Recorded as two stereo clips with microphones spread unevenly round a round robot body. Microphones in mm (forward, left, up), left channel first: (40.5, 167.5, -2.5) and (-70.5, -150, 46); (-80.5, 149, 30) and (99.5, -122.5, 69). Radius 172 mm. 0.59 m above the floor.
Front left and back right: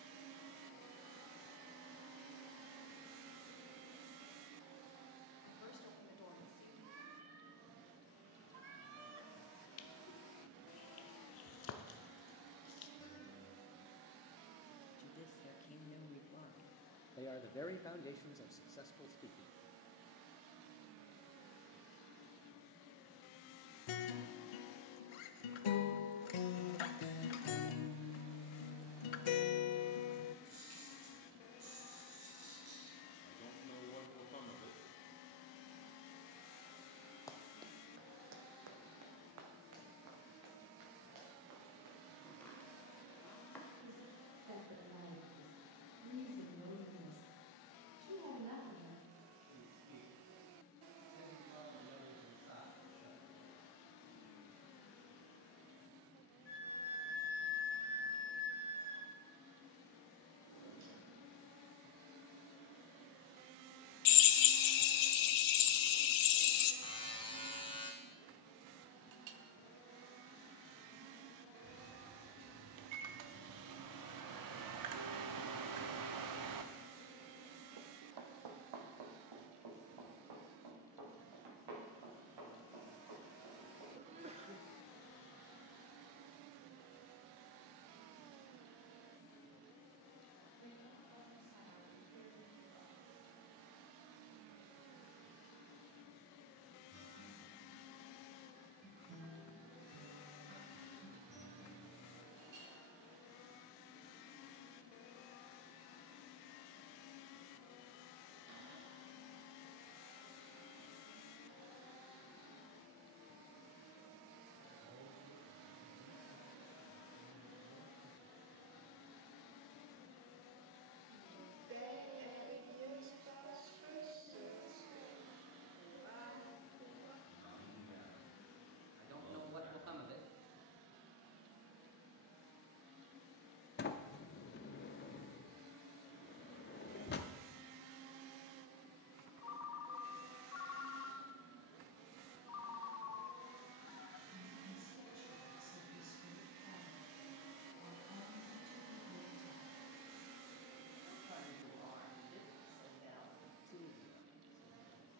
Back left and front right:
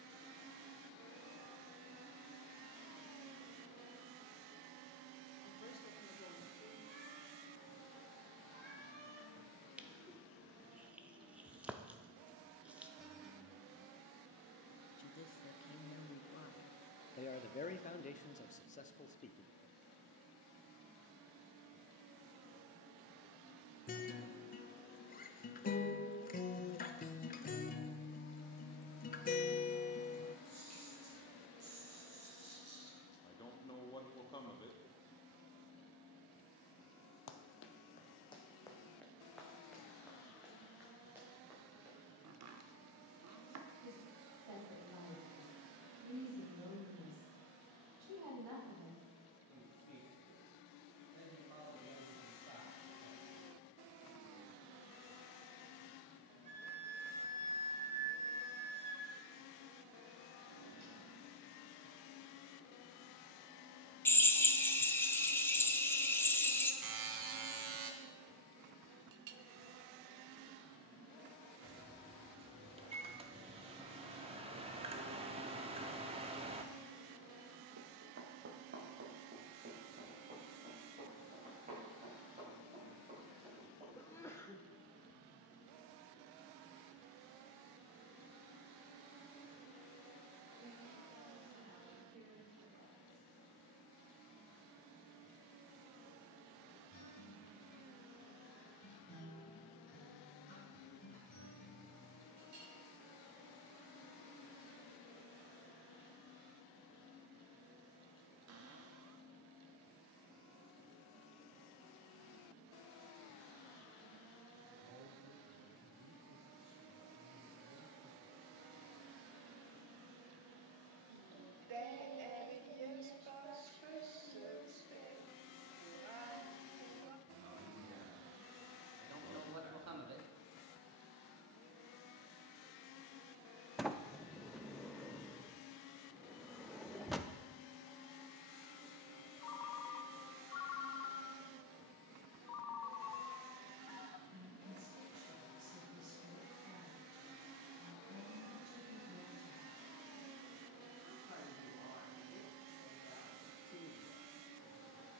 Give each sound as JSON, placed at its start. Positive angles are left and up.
{"t": 5.4, "sound": "a woman speaking", "azimuth_deg": 65, "distance_m": 1.4}
{"t": 6.8, "sound": "a cat meowing", "azimuth_deg": -120, "distance_m": 1.3}
{"t": 9.8, "sound": "crushing", "azimuth_deg": 35, "distance_m": 0.7}
{"t": 13.0, "sound": "a guitar", "azimuth_deg": 50, "distance_m": 1.3}
{"t": 15.0, "sound": "a woman speaking", "azimuth_deg": 115, "distance_m": 0.7}
{"t": 17.2, "sound": "a man speaking", "azimuth_deg": 120, "distance_m": 0.6}
{"t": 23.9, "sound": "a guitar", "azimuth_deg": 55, "distance_m": 0.6}
{"t": 30.4, "sound": "a camera shutter", "azimuth_deg": -125, "distance_m": 5.5}
{"t": 33.2, "sound": "a man speaking", "azimuth_deg": 75, "distance_m": 1.3}
{"t": 37.3, "sound": "running footsteps", "azimuth_deg": 155, "distance_m": 0.8}
{"t": 42.2, "sound": "chopping", "azimuth_deg": -15, "distance_m": 1.1}
{"t": 43.8, "sound": "a woman speaking", "azimuth_deg": -75, "distance_m": 4.0}
{"t": 49.5, "sound": "a man speaking", "azimuth_deg": -60, "distance_m": 3.5}
{"t": 56.5, "sound": "a flute", "azimuth_deg": 15, "distance_m": 3.5}
{"t": 60.4, "sound": "a drawer", "azimuth_deg": -75, "distance_m": 4.5}
{"t": 64.0, "sound": "a drill", "azimuth_deg": 40, "distance_m": 0.6}
{"t": 66.8, "sound": "a buzzer", "azimuth_deg": -10, "distance_m": 1.1}
{"t": 69.1, "sound": "a clink", "azimuth_deg": -90, "distance_m": 0.7}
{"t": 71.6, "sound": "a microwave", "azimuth_deg": -130, "distance_m": 0.9}
{"t": 77.8, "sound": "running footsteps", "azimuth_deg": -100, "distance_m": 1.2}
{"t": 84.0, "sound": "a sneeze", "azimuth_deg": -175, "distance_m": 0.7}
{"t": 90.6, "sound": "a woman speaking", "azimuth_deg": -115, "distance_m": 1.9}
{"t": 96.9, "sound": "a guitar", "azimuth_deg": -170, "distance_m": 5.0}
{"t": 102.4, "sound": "a clink", "azimuth_deg": -65, "distance_m": 6.0}
{"t": 108.5, "sound": "a cupboard door", "azimuth_deg": -60, "distance_m": 1.2}
{"t": 114.7, "sound": "a man speaking", "azimuth_deg": -80, "distance_m": 2.5}
{"t": 121.1, "sound": "singing", "azimuth_deg": -55, "distance_m": 0.8}
{"t": 127.3, "sound": "a man speaking", "azimuth_deg": -75, "distance_m": 5.0}
{"t": 129.0, "sound": "a man speaking", "azimuth_deg": -70, "distance_m": 1.5}
{"t": 133.8, "sound": "a sliding door", "azimuth_deg": 40, "distance_m": 0.6}
{"t": 139.4, "sound": "a ringtone", "azimuth_deg": 110, "distance_m": 0.7}
{"t": 144.3, "sound": "a woman speaking", "azimuth_deg": -80, "distance_m": 4.0}
{"t": 151.0, "sound": "a woman speaking", "azimuth_deg": 180, "distance_m": 4.5}
{"t": 153.7, "sound": "a man speaking", "azimuth_deg": 105, "distance_m": 0.9}